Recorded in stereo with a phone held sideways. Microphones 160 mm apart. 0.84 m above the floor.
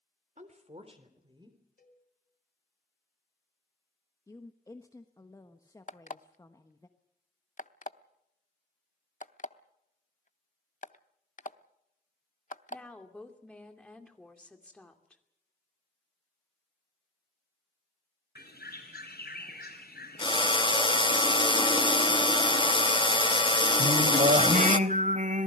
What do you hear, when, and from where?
0.4 s a woman speaking: 50° right (ahead or behind), 3 m; by 1.6 s 25° right (ahead or behind), 4 m
1.8 s a cowbell: 70° left (ahead or behind), 2.5 m
4.3 s a woman speaking: 20° left (ahead or behind), 1.2 m
5.9 s an alarm clock: 50° left (ahead or behind), 0.7 m
12.7 s a woman speaking: 10° left (ahead or behind), 2.5 m
18.4 s a bird: 80° left, 4.5 m
20.2 s a drill: 30° left (ahead or behind), 1.0 m
23.8 s singing: 50° right (ahead or behind), 1.1 m